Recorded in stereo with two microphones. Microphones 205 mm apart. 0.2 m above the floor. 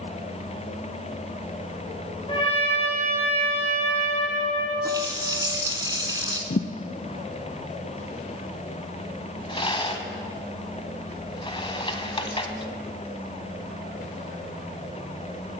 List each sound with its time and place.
2.3 s a trumpet: 25° left (ahead or behind), 3.5 m
4.8 s a running tap: 20° right (ahead or behind), 1.2 m
6.5 s a thud: 65° left (ahead or behind), 0.7 m
9.5 s a rattle: 25° left (ahead or behind), 1.0 m